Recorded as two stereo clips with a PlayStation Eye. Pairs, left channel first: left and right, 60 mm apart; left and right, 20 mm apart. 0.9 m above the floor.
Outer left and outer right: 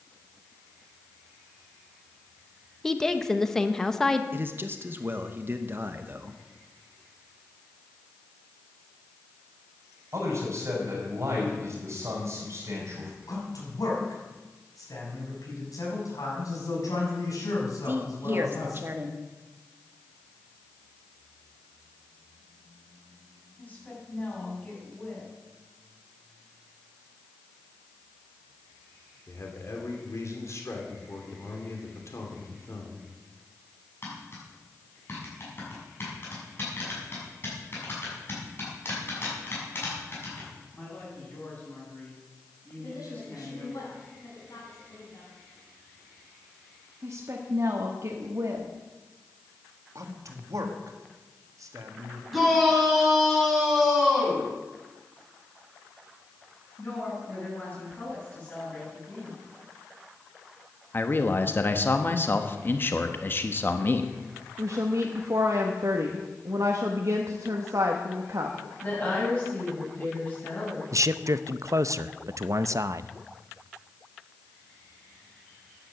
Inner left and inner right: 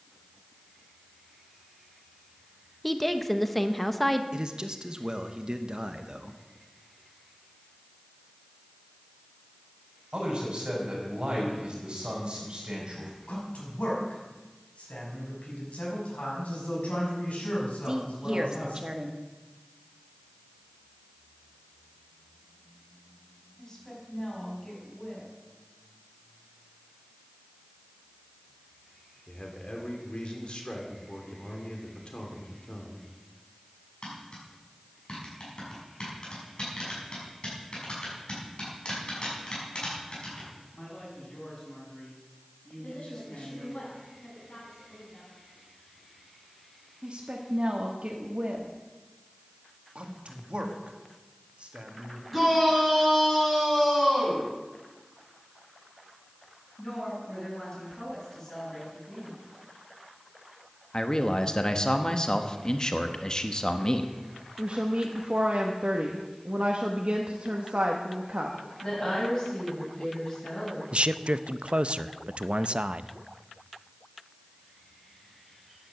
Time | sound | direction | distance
2.8 | a woman speaking | 10° left (ahead or behind) | 1.0 m
4.3 | a man speaking | 35° right (ahead or behind) | 1.0 m
10.1 | a man speaking | 55° right (ahead or behind) | 5 m
13.3 | a man speaking | 75° left (ahead or behind) | 6.5 m
17.9 | a woman speaking | 40° right (ahead or behind) | 1.6 m
23.6 | a woman speaking | 25° left (ahead or behind) | 5.5 m
29.3 | a man speaking | 55° left (ahead or behind) | 3 m
34.0 | tapping | 40° left (ahead or behind) | 6 m
40.7 | a man speaking | 25° left (ahead or behind) | 8 m
42.8 | a woman speaking | 85° left | 7.5 m
47.0 | a woman speaking | 55° right (ahead or behind) | 1.4 m
50.0 | a man speaking | 65° right (ahead or behind) | 2 m
52.3 | a shout | centre (ahead or behind) | 6 m
56.8 | a woman speaking | 30° left (ahead or behind) | 8.5 m
60.9 | a man speaking | 35° left (ahead or behind) | 1.1 m
64.6 | a woman speaking | 60° right (ahead or behind) | 1.2 m
68.8 | a woman speaking | 35° left (ahead or behind) | 7.5 m
70.9 | a man speaking | 60° right (ahead or behind) | 0.5 m